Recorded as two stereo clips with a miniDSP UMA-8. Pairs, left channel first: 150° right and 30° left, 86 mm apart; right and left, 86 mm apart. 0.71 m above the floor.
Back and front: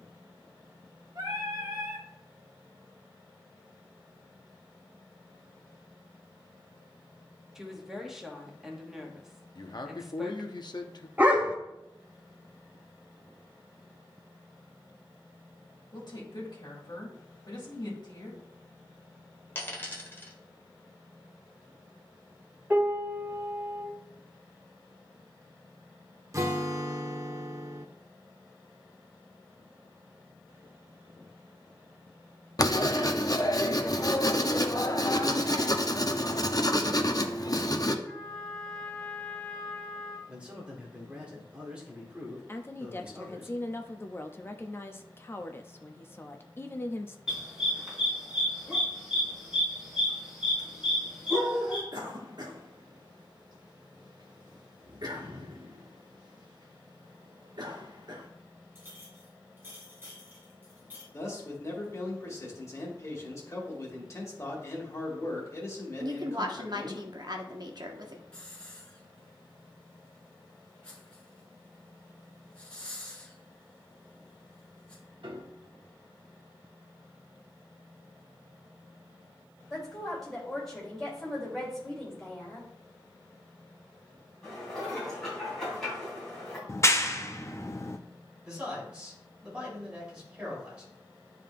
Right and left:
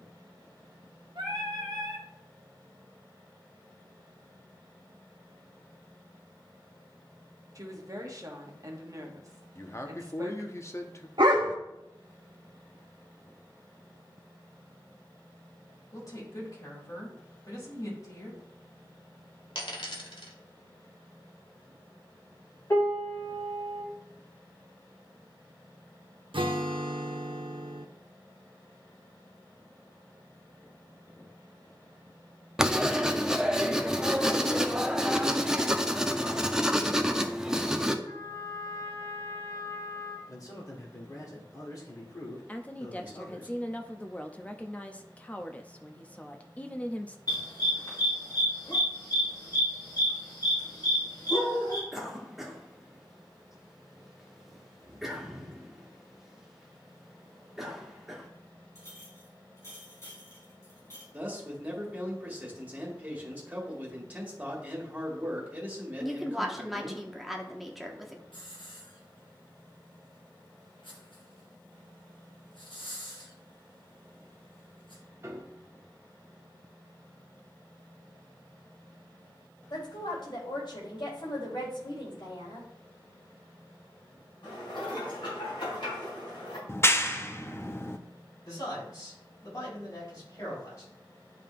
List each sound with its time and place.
1.1 s singing: 70° left, 1.7 m
7.5 s a woman speaking: 115° left, 1.1 m
9.6 s a man speaking: 140° right, 0.8 m
11.2 s a dog barking: 100° left, 1.3 m
15.9 s a woman speaking: 125° right, 1.9 m
19.6 s a dropped coin: 85° right, 1.4 m
22.7 s a piano: 40° right, 3 m
26.3 s a guitar: 80° left, 0.7 m
32.6 s writing: 170° left, 0.6 m
38.0 s a trumpet: 70° right, 1.9 m
40.3 s a man speaking: 45° right, 1.4 m
42.5 s a woman speaking: 140° right, 0.6 m
47.3 s a dog barking: 50° right, 3 m
51.9 s a cough: 5° left, 1.5 m
58.8 s a clink: 35° right, 3.5 m
61.1 s a man speaking: 160° left, 1.9 m
66.0 s a woman speaking: straight ahead, 1.0 m
68.3 s a hiss: 75° right, 2.5 m
75.2 s a piano: 35° left, 1.1 m
79.7 s a woman speaking: 65° right, 3.5 m
84.4 s dishes clattering: 65° right, 3 m
86.7 s a clap: 125° right, 0.6 m
88.4 s a man speaking: 50° right, 3.5 m